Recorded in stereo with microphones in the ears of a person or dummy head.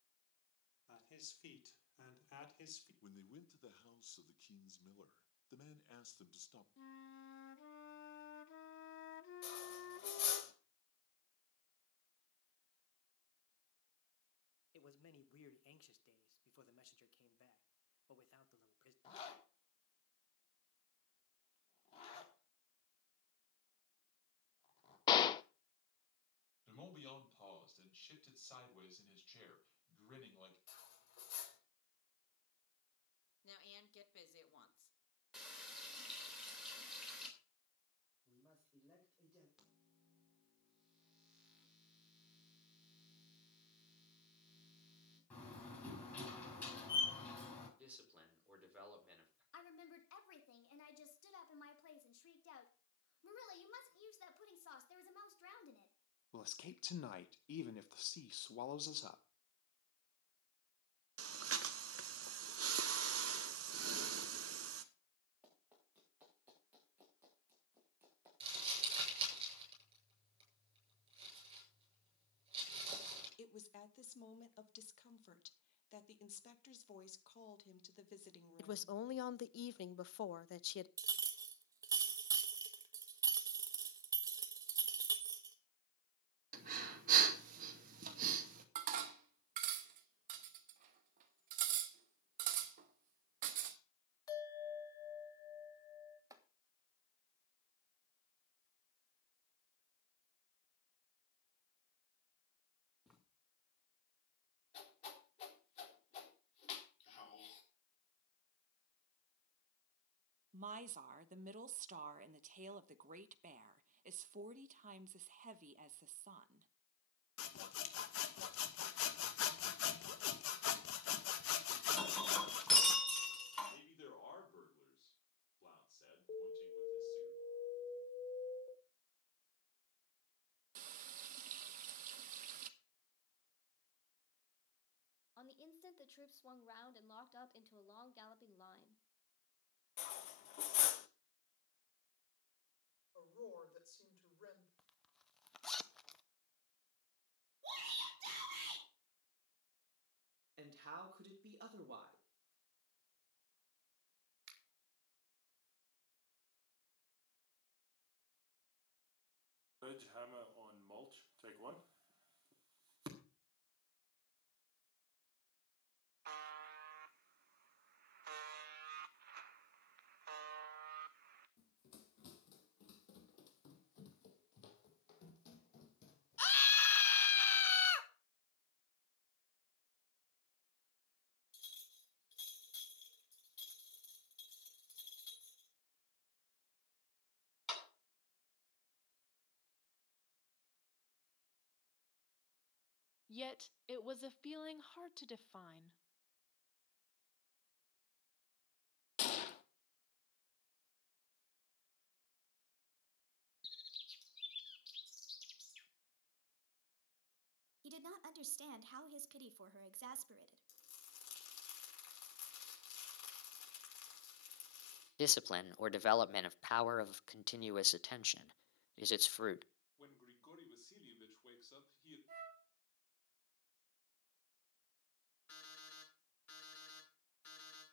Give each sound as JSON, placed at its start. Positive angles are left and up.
{"t": 0.9, "sound": "a man speaking", "side_deg": 70, "distance_m": 3.0}
{"t": 3.0, "sound": "a man speaking", "side_deg": 75, "distance_m": 1.3}
{"t": 6.8, "sound": "a flute", "side_deg": 60, "distance_m": 0.6}
{"t": 9.4, "sound": "cutlery clinking", "side_deg": 65, "distance_m": 4.0}
{"t": 14.7, "sound": "a man speaking", "side_deg": 85, "distance_m": 1.7}
{"t": 19.0, "sound": "a zipper", "side_deg": 35, "distance_m": 3.5}
{"t": 25.1, "sound": "a gunshot", "side_deg": 20, "distance_m": 0.6}
{"t": 26.7, "sound": "a man speaking", "side_deg": 10, "distance_m": 8.5}
{"t": 30.7, "sound": "cutlery clinking", "side_deg": 75, "distance_m": 3.5}
{"t": 33.4, "sound": "a woman speaking", "side_deg": 70, "distance_m": 2.5}
{"t": 35.3, "sound": "a running tap", "side_deg": -5, "distance_m": 3.5}
{"t": 38.2, "sound": "a man speaking", "side_deg": -5, "distance_m": 6.5}
{"t": 39.6, "sound": "a microwave", "side_deg": -5, "distance_m": 5.0}
{"t": 45.3, "sound": "a door slam", "side_deg": 10, "distance_m": 9.5}
{"t": 47.8, "sound": "a man speaking", "side_deg": -10, "distance_m": 5.5}
{"t": 49.5, "sound": "a woman speaking", "side_deg": 80, "distance_m": 2.5}
{"t": 56.3, "sound": "a man speaking", "side_deg": 60, "distance_m": 0.9}
{"t": 61.2, "sound": "breathing", "side_deg": -75, "distance_m": 1.0}
{"t": 65.4, "sound": "running footsteps", "side_deg": -10, "distance_m": 8.5}
{"t": 68.4, "sound": "crumpling", "side_deg": -35, "distance_m": 8.0}
{"t": 73.4, "sound": "a woman speaking", "side_deg": 40, "distance_m": 2.0}
{"t": 78.6, "sound": "a woman speaking", "side_deg": 70, "distance_m": 0.8}
{"t": 81.0, "sound": "a clink", "side_deg": -20, "distance_m": 1.1}
{"t": 86.5, "sound": "breathing", "side_deg": -50, "distance_m": 1.9}
{"t": 88.8, "sound": "dishes clattering", "side_deg": -50, "distance_m": 1.0}
{"t": 94.3, "sound": "a bell", "side_deg": 25, "distance_m": 2.5}
{"t": 96.3, "sound": "chopping", "side_deg": -20, "distance_m": 1.3}
{"t": 103.1, "sound": "writing", "side_deg": 0, "distance_m": 2.5}
{"t": 104.7, "sound": "a whoosh", "side_deg": 35, "distance_m": 3.5}
{"t": 110.5, "sound": "a woman speaking", "side_deg": -45, "distance_m": 1.0}
{"t": 117.4, "sound": "sawing", "side_deg": 80, "distance_m": 2.0}
{"t": 122.0, "sound": "breaking glass", "side_deg": 5, "distance_m": 3.0}
{"t": 123.7, "sound": "a man speaking", "side_deg": 55, "distance_m": 5.5}
{"t": 126.3, "sound": "an alarm", "side_deg": 35, "distance_m": 5.0}
{"t": 130.8, "sound": "a running tap", "side_deg": -45, "distance_m": 0.8}
{"t": 135.4, "sound": "a woman speaking", "side_deg": 15, "distance_m": 1.4}
{"t": 140.0, "sound": "cutlery clinking", "side_deg": 45, "distance_m": 1.0}
{"t": 143.2, "sound": "a woman speaking", "side_deg": 85, "distance_m": 6.5}
{"t": 144.8, "sound": "a zipper", "side_deg": 0, "distance_m": 0.7}
{"t": 147.6, "sound": "a shout", "side_deg": -45, "distance_m": 3.5}
{"t": 150.6, "sound": "a man speaking", "side_deg": -60, "distance_m": 1.8}
{"t": 154.5, "sound": "a finger snap", "side_deg": -65, "distance_m": 2.5}
{"t": 159.8, "sound": "hammering", "side_deg": -25, "distance_m": 1.7}
{"t": 166.2, "sound": "a buzzer", "side_deg": -50, "distance_m": 0.7}
{"t": 171.6, "sound": "running footsteps", "side_deg": 55, "distance_m": 3.0}
{"t": 176.4, "sound": "a scream", "side_deg": 10, "distance_m": 1.7}
{"t": 181.5, "sound": "a clink", "side_deg": 20, "distance_m": 9.5}
{"t": 187.7, "sound": "a clap", "side_deg": 0, "distance_m": 8.5}
{"t": 193.3, "sound": "a woman speaking", "side_deg": 5, "distance_m": 0.5}
{"t": 199.2, "sound": "a gunshot", "side_deg": 45, "distance_m": 1.4}
{"t": 203.6, "sound": "a bird", "side_deg": 0, "distance_m": 1.3}
{"t": 207.8, "sound": "a woman speaking", "side_deg": -70, "distance_m": 1.1}
{"t": 210.7, "sound": "crumpling", "side_deg": 85, "distance_m": 5.0}
{"t": 215.2, "sound": "a man speaking", "side_deg": 65, "distance_m": 0.6}
{"t": 220.0, "sound": "a man speaking", "side_deg": 20, "distance_m": 4.0}
{"t": 222.3, "sound": "a flute", "side_deg": -35, "distance_m": 0.7}
{"t": 225.5, "sound": "an alarm clock", "side_deg": 10, "distance_m": 9.0}